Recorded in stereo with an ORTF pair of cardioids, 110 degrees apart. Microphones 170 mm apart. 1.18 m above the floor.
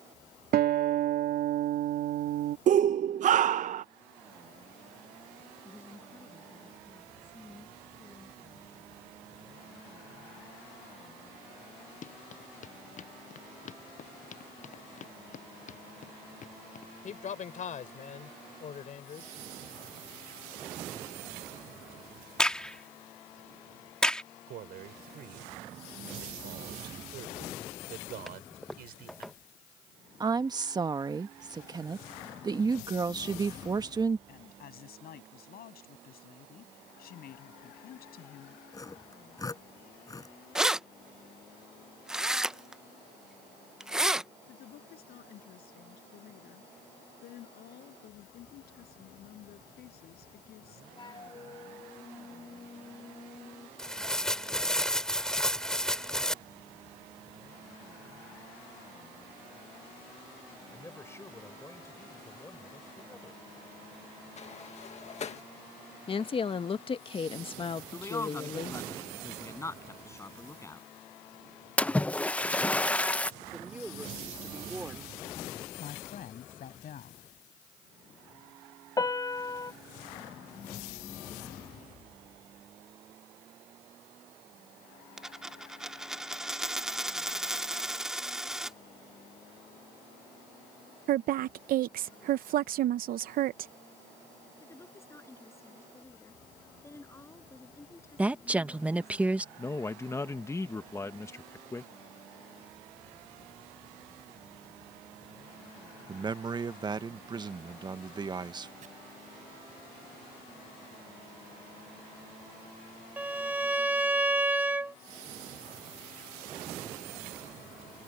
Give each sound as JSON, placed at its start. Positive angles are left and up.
{"t": 0.5, "sound": "a guitar", "azimuth_deg": -70}
{"t": 2.7, "sound": "a shout", "azimuth_deg": -50}
{"t": 5.6, "sound": "a woman speaking", "azimuth_deg": 15}
{"t": 12.0, "sound": "running footsteps", "azimuth_deg": 50}
{"t": 17.0, "sound": "a man speaking", "azimuth_deg": 45}
{"t": 22.4, "sound": "a crack", "azimuth_deg": 5}
{"t": 24.5, "sound": "a man speaking", "azimuth_deg": -65}
{"t": 28.3, "sound": "a toilet flushing", "azimuth_deg": 0}
{"t": 30.2, "sound": "a woman speaking", "azimuth_deg": -25}
{"t": 34.3, "sound": "a woman speaking", "azimuth_deg": 65}
{"t": 38.7, "sound": "sawing", "azimuth_deg": 20}
{"t": 40.5, "sound": "keys jangling", "azimuth_deg": -5}
{"t": 44.5, "sound": "a woman speaking", "azimuth_deg": 70}
{"t": 51.0, "sound": "a flute", "azimuth_deg": 25}
{"t": 53.8, "sound": "tearing paper", "azimuth_deg": 5}
{"t": 60.7, "sound": "a man speaking", "azimuth_deg": 15}
{"t": 64.4, "sound": "a sliding door", "azimuth_deg": 45}
{"t": 66.1, "sound": "a woman speaking", "azimuth_deg": 30}
{"t": 67.9, "sound": "a man speaking", "azimuth_deg": 15}
{"t": 71.8, "sound": "a splash", "azimuth_deg": 5}
{"t": 73.4, "sound": "a woman speaking", "azimuth_deg": -10}
{"t": 75.8, "sound": "a man speaking", "azimuth_deg": 55}
{"t": 79.0, "sound": "a piano", "azimuth_deg": 20}
{"t": 85.2, "sound": "a dropped coin", "azimuth_deg": -5}
{"t": 91.1, "sound": "a woman speaking", "azimuth_deg": -60}
{"t": 94.6, "sound": "a woman speaking", "azimuth_deg": 15}
{"t": 98.2, "sound": "a woman speaking", "azimuth_deg": -10}
{"t": 99.6, "sound": "a man speaking", "azimuth_deg": 15}
{"t": 106.1, "sound": "a man speaking", "azimuth_deg": -25}
{"t": 108.8, "sound": "chopping", "azimuth_deg": -50}
{"t": 113.2, "sound": "a violin", "azimuth_deg": -10}